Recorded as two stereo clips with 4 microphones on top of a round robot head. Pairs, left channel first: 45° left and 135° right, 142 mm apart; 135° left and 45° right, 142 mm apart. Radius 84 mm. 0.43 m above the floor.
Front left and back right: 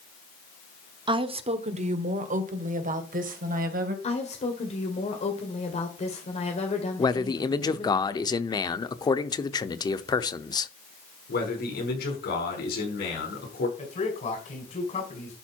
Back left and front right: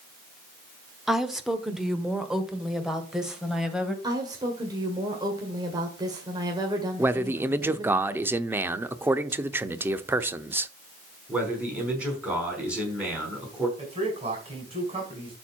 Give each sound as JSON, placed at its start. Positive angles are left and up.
{"t": 1.1, "sound": "a woman speaking", "azimuth_deg": -130, "distance_m": 1.0}
{"t": 4.0, "sound": "a woman speaking", "azimuth_deg": 15, "distance_m": 1.9}
{"t": 7.0, "sound": "a man speaking", "azimuth_deg": 15, "distance_m": 0.8}
{"t": 11.3, "sound": "a man speaking", "azimuth_deg": 40, "distance_m": 5.0}
{"t": 13.8, "sound": "a man speaking", "azimuth_deg": 5, "distance_m": 5.0}